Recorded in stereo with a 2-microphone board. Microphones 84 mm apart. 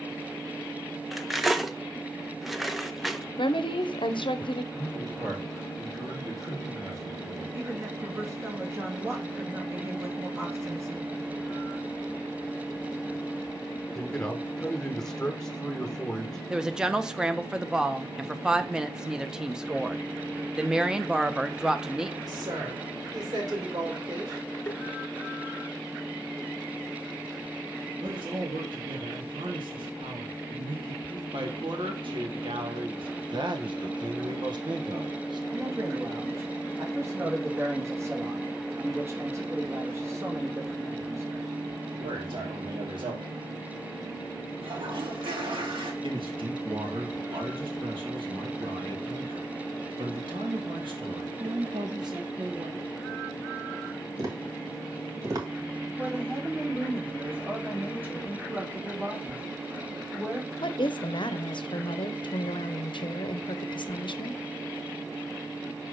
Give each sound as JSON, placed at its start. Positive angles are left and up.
{"t": 1.1, "sound": "cutlery clinking", "side_deg": 0, "distance_m": 0.6}
{"t": 3.4, "sound": "a woman speaking", "side_deg": 75, "distance_m": 0.7}
{"t": 4.7, "sound": "a man speaking", "side_deg": -40, "distance_m": 4.0}
{"t": 7.5, "sound": "a woman speaking", "side_deg": -35, "distance_m": 2.5}
{"t": 13.9, "sound": "a man speaking", "side_deg": 10, "distance_m": 1.3}
{"t": 16.5, "sound": "a woman speaking", "side_deg": -10, "distance_m": 0.8}
{"t": 22.3, "sound": "a woman speaking", "side_deg": -50, "distance_m": 4.5}
{"t": 24.7, "sound": "tapping", "side_deg": 25, "distance_m": 1.0}
{"t": 28.0, "sound": "a man speaking", "side_deg": -75, "distance_m": 2.0}
{"t": 31.3, "sound": "a woman speaking", "side_deg": -85, "distance_m": 2.0}
{"t": 33.2, "sound": "a man speaking", "side_deg": -65, "distance_m": 1.1}
{"t": 35.5, "sound": "a man speaking", "side_deg": -35, "distance_m": 1.9}
{"t": 42.0, "sound": "a man speaking", "side_deg": -80, "distance_m": 3.0}
{"t": 44.6, "sound": "a toilet flushing", "side_deg": -85, "distance_m": 2.5}
{"t": 46.0, "sound": "a man speaking", "side_deg": -80, "distance_m": 2.5}
{"t": 51.4, "sound": "a woman speaking", "side_deg": -50, "distance_m": 1.0}
{"t": 54.2, "sound": "tapping", "side_deg": -50, "distance_m": 2.0}
{"t": 56.0, "sound": "a woman speaking", "side_deg": -20, "distance_m": 4.0}
{"t": 60.6, "sound": "a woman speaking", "side_deg": 75, "distance_m": 0.7}